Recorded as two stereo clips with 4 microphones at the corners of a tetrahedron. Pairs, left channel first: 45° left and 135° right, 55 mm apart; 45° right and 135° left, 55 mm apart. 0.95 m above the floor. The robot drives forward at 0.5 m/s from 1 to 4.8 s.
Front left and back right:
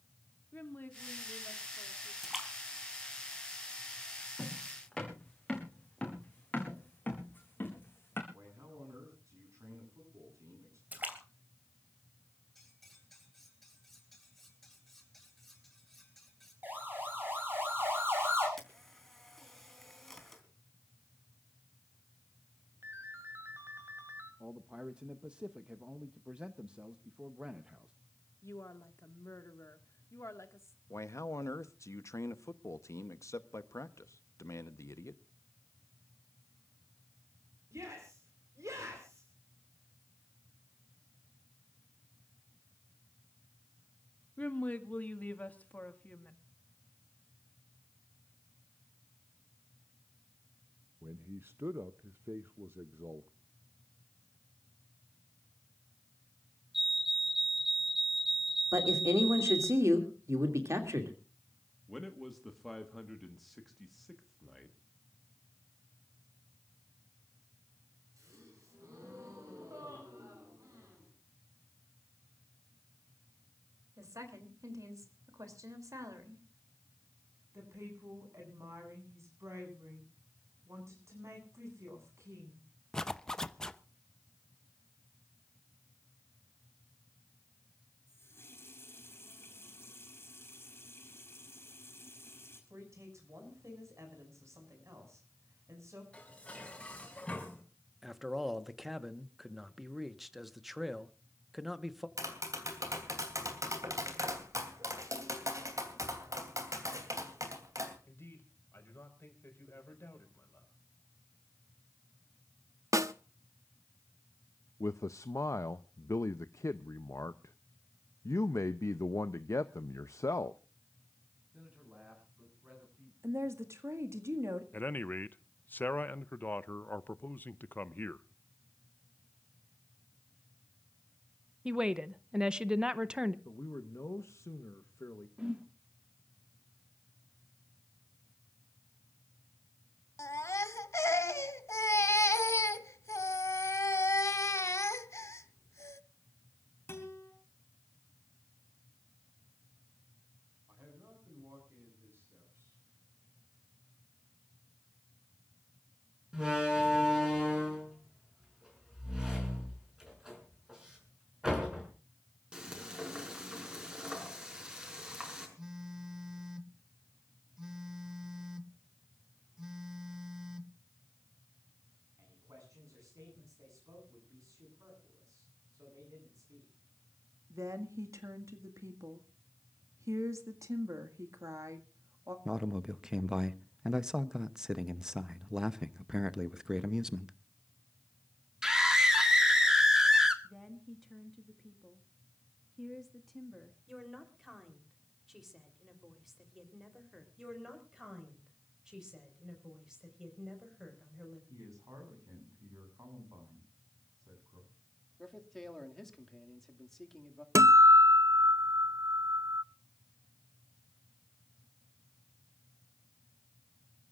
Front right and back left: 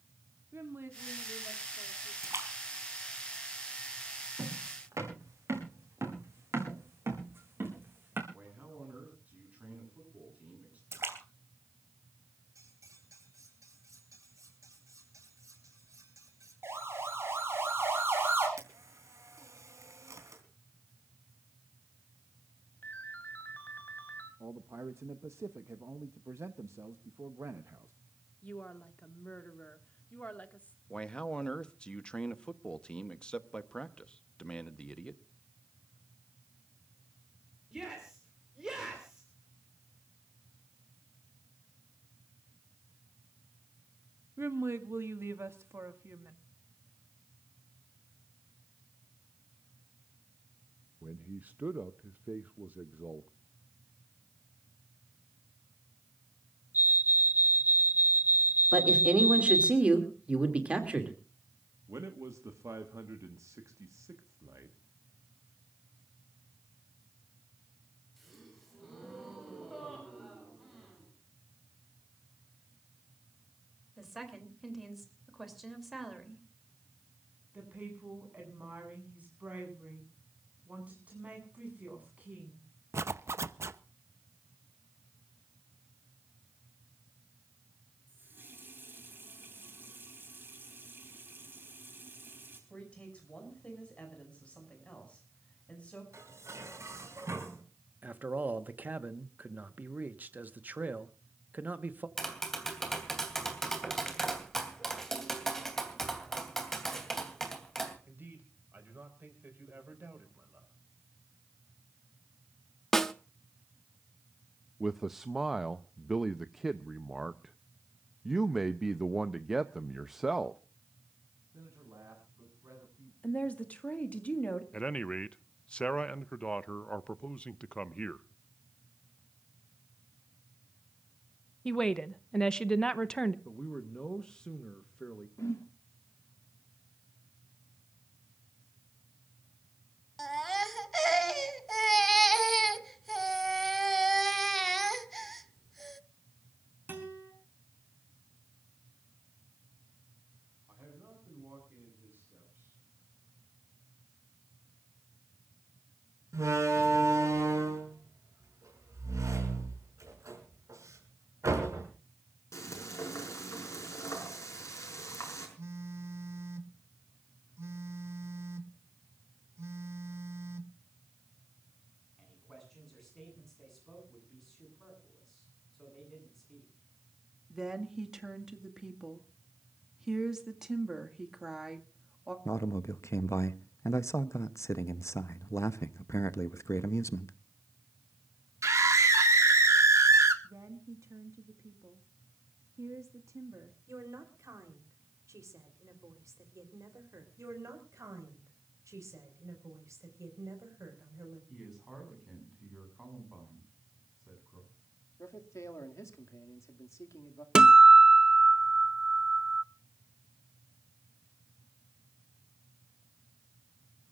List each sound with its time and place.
0.5 s a woman speaking: 95° left, 2.5 m; by 2.1 s 110° left, 2.5 m
2.2 s a splash: 140° left, 3.5 m; by 4.2 s 150° left, 4.5 m
4.4 s footsteps: 125° left, 6 m; by 8.2 s 90° left, 4 m
8.3 s a man speaking: 160° right, 10 m
10.9 s a splash: 170° left, 3 m
12.6 s cutlery clinking: 130° left, 9.5 m
16.6 s a siren: 170° left, 7 m; by 18.5 s 175° right, 7.5 m
18.6 s a camera shutter: 130° left, 3.5 m
22.8 s a ringtone: 95° right, 3 m
24.4 s a man speaking: 155° left, 0.8 m
28.4 s a woman speaking: 15° left, 1.7 m
30.9 s a man speaking: 25° left, 0.9 m
37.7 s a shout: 145° right, 3.5 m
44.4 s a woman speaking: 105° left, 1.7 m
51.0 s a man speaking: 175° right, 0.6 m
56.7 s a fire alarm: 140° left, 1.9 m
58.7 s a woman speaking: 160° right, 2.5 m
61.9 s a man speaking: 135° left, 1.4 m
68.2 s a gasp: 130° right, 6.5 m
74.0 s a woman speaking: 135° right, 3 m
77.5 s a woman speaking: 165° right, 9 m
82.9 s a zipper: 120° left, 0.7 m
88.1 s a running tap: 90° left, 4.5 m
92.7 s a man speaking: 110° right, 5.5 m
96.1 s dishes clattering: 115° left, 6 m
98.0 s a man speaking: 140° left, 1.0 m
102.2 s tapping: 130° right, 3 m
108.1 s a man speaking: 85° left, 4.5 m
112.9 s a snare drum: 125° right, 0.8 m
114.8 s a man speaking: 50° left, 0.5 m
121.5 s a man speaking: 160° left, 8.5 m
123.2 s a woman speaking: 105° right, 1.8 m
124.7 s a man speaking: 10° left, 0.6 m
131.7 s a woman speaking: 90° right, 0.7 m
133.4 s a man speaking: 30° left, 1.0 m
135.4 s a whoosh: 65° right, 2 m
140.2 s a baby crying: 45° left, 0.8 m
146.9 s a guitar: 85° left, 4.5 m
150.7 s a man speaking: 175° right, 9 m
156.3 s a door slam: 150° left, 7 m
162.5 s frying: 65° right, 5.5 m
165.6 s a phone buzzing: 150° left, 1.0 m
172.2 s a man speaking: 125° right, 10 m
177.5 s a woman speaking: 145° right, 1.7 m
182.4 s a man speaking: 55° right, 0.7 m
188.6 s a scream: 145° left, 1.7 m
190.4 s a woman speaking: 135° left, 1.7 m
193.9 s a woman speaking: 140° left, 3 m
197.4 s a woman speaking: 150° left, 5 m
201.5 s a man speaking: 140° right, 8 m
205.2 s a man speaking: 40° right, 2 m
207.6 s a guitar: 150° right, 0.6 m